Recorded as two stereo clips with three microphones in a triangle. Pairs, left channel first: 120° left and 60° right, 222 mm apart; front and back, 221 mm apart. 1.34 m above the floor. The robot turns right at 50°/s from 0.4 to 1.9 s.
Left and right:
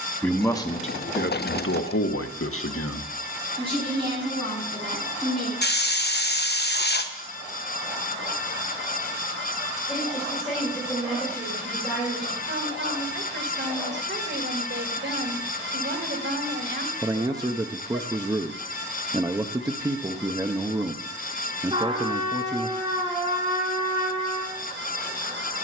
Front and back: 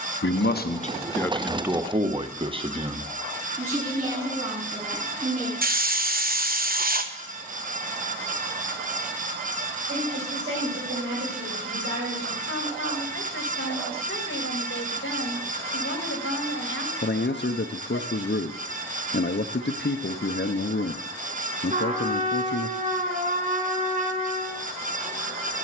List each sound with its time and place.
0.2 s a man speaking: 40° left, 1.0 m; by 3.1 s 115° left, 1.0 m
3.6 s a woman speaking: 125° right, 10 m
5.6 s a hiss: 145° left, 0.8 m
9.9 s a woman speaking: 150° right, 6.5 m
12.5 s a woman speaking: 25° right, 2 m
17.0 s a man speaking: 5° left, 0.7 m
21.7 s a trumpet: 125° right, 2.5 m